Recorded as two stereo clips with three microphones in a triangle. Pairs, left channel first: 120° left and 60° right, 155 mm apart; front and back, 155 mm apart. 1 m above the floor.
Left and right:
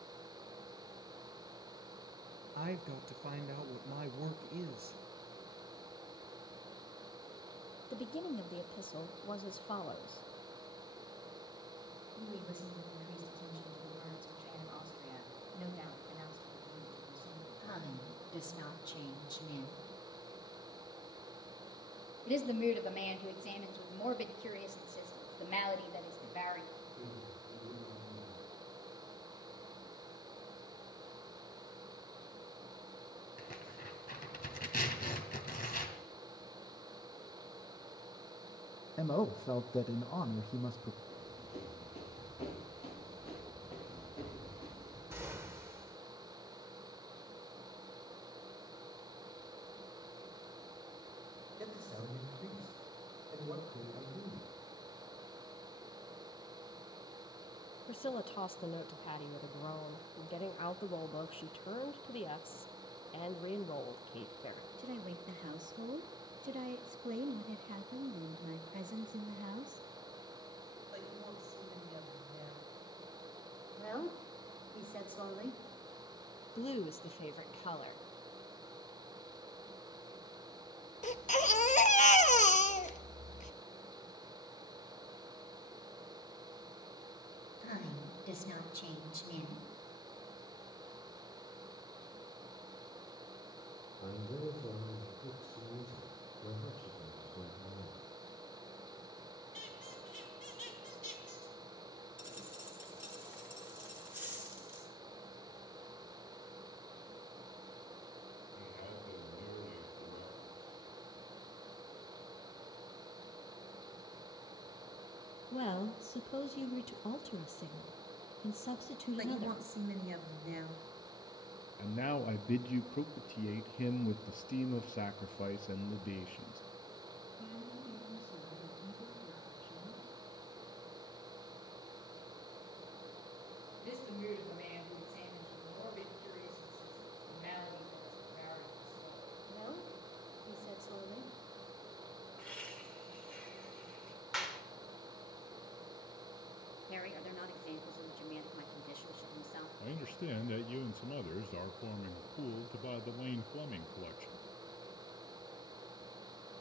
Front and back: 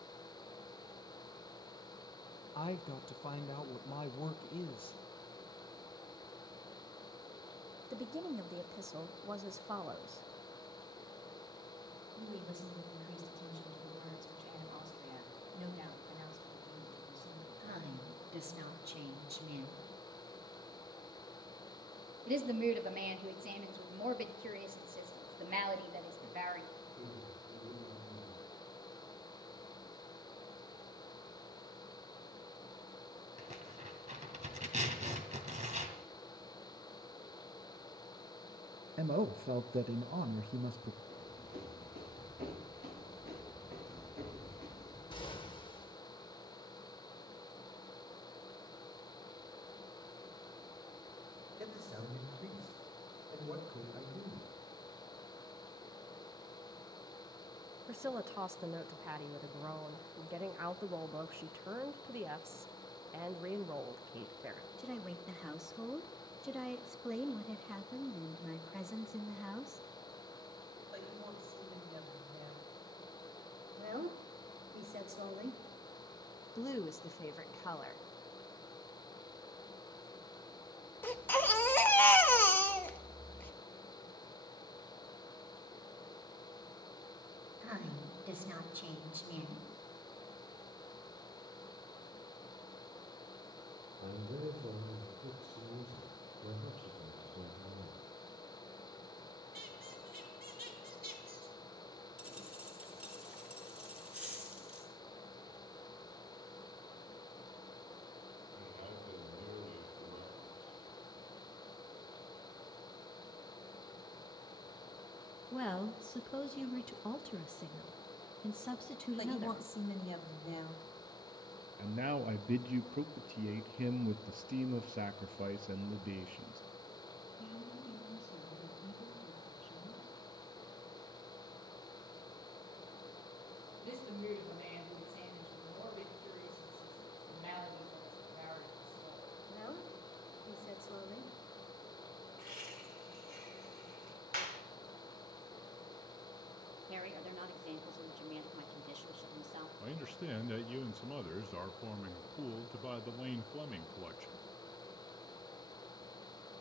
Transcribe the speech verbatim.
I've got to find out what my work is. The beginning of the epistle was as follows. Louis listened with increased attention to the words which Anne of Austria, no doubt pronounced with a view to concealing. Time does not change men. It is the mood of a man who examines with morbid curious insistence the malady that is devouring him. M O felt that in honor he must prepare. Yet the sound increased, and what could I do? Priscilla tossed the note to Patty with a groan. Getting out the roll book, she turned to the F's and re-enrolled Kate Farron. Should I wake the household? Should I explain what had happened and my presence in the house? But you won't see him yet, Pam. Well, he said slowly, blue is the favorite color. Time does not change men. I'm very fond of books and music. My harpsichord is going to mend. He had been nearly four hours. Well, suppose you were to alter a signal and substitute but another. But you won't see many of them now. And now I bid you propitiate him with the steam of sacrifice and libations. Can he be considered an evil perfection? It is the mood of a man who examines with morbid curious insistence the malady that is devouring his soul. Well, he said slowly. Harry, are there not examples in which a man of my condition should himself? I understand that you and some others are forming a pool to buy the Wayne Fleming collection.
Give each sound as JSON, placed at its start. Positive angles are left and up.
{"t": 2.5, "sound": "a man speaking", "azimuth_deg": -55, "distance_m": 0.6}
{"t": 7.9, "sound": "a woman speaking", "azimuth_deg": 125, "distance_m": 0.6}
{"t": 12.2, "sound": "a woman speaking", "azimuth_deg": -140, "distance_m": 4.5}
{"t": 17.6, "sound": "a woman speaking", "azimuth_deg": 180, "distance_m": 2.0}
{"t": 22.3, "sound": "a woman speaking", "azimuth_deg": 160, "distance_m": 1.8}
{"t": 26.9, "sound": "a man speaking", "azimuth_deg": -140, "distance_m": 8.0}
{"t": 33.4, "sound": "tearing paper", "azimuth_deg": 140, "distance_m": 2.5}
{"t": 39.0, "sound": "a man speaking", "azimuth_deg": 180, "distance_m": 0.7}
{"t": 41.1, "sound": "running footsteps", "azimuth_deg": 165, "distance_m": 8.0}
{"t": 45.1, "sound": "an explosion", "azimuth_deg": 0, "distance_m": 0.7}
{"t": 51.6, "sound": "a man speaking", "azimuth_deg": -130, "distance_m": 4.5}
{"t": 57.9, "sound": "a woman speaking", "azimuth_deg": 120, "distance_m": 0.7}
{"t": 64.8, "sound": "a woman speaking", "azimuth_deg": -90, "distance_m": 1.3}
{"t": 70.9, "sound": "a woman speaking", "azimuth_deg": -125, "distance_m": 6.0}
{"t": 73.8, "sound": "a woman speaking", "azimuth_deg": -160, "distance_m": 3.0}
{"t": 76.5, "sound": "a woman speaking", "azimuth_deg": 70, "distance_m": 0.8}
{"t": 81.0, "sound": "a baby crying", "azimuth_deg": 75, "distance_m": 0.9}
{"t": 87.6, "sound": "a woman speaking", "azimuth_deg": 100, "distance_m": 4.5}
{"t": 94.0, "sound": "a man speaking", "azimuth_deg": -175, "distance_m": 3.0}
{"t": 99.5, "sound": "a squeak", "azimuth_deg": 160, "distance_m": 4.0}
{"t": 102.2, "sound": "a dropped coin", "azimuth_deg": -135, "distance_m": 7.0}
{"t": 108.5, "sound": "a man speaking", "azimuth_deg": 135, "distance_m": 8.0}
{"t": 115.5, "sound": "a woman speaking", "azimuth_deg": 80, "distance_m": 0.9}
{"t": 119.2, "sound": "a woman speaking", "azimuth_deg": -55, "distance_m": 1.3}
{"t": 121.8, "sound": "a man speaking", "azimuth_deg": 150, "distance_m": 0.8}
{"t": 127.4, "sound": "a woman speaking", "azimuth_deg": 50, "distance_m": 9.0}
{"t": 133.8, "sound": "a woman speaking", "azimuth_deg": 125, "distance_m": 8.0}
{"t": 139.5, "sound": "a woman speaking", "azimuth_deg": 75, "distance_m": 3.0}
{"t": 142.4, "sound": "laughter", "azimuth_deg": -155, "distance_m": 3.5}
{"t": 144.3, "sound": "a clap", "azimuth_deg": -145, "distance_m": 2.5}
{"t": 146.9, "sound": "a woman speaking", "azimuth_deg": 140, "distance_m": 1.6}
{"t": 149.8, "sound": "a man speaking", "azimuth_deg": 95, "distance_m": 0.5}